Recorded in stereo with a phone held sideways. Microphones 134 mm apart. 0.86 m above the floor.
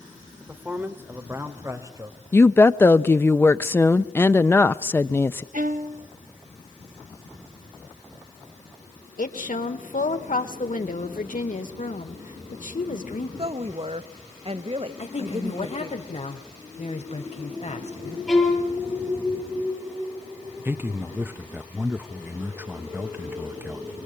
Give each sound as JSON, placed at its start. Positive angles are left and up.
{"t": 0.4, "sound": "a man speaking", "side_deg": -10, "distance_m": 2.0}
{"t": 2.3, "sound": "a woman speaking", "side_deg": 15, "distance_m": 0.7}
{"t": 5.5, "sound": "a violin", "side_deg": -80, "distance_m": 1.0}
{"t": 9.2, "sound": "a woman speaking", "side_deg": 75, "distance_m": 2.5}
{"t": 13.4, "sound": "a woman speaking", "side_deg": -45, "distance_m": 1.1}
{"t": 15.0, "sound": "a woman speaking", "side_deg": 55, "distance_m": 3.5}
{"t": 18.3, "sound": "a violin", "side_deg": 0, "distance_m": 10.0}
{"t": 20.6, "sound": "a man speaking", "side_deg": -15, "distance_m": 1.1}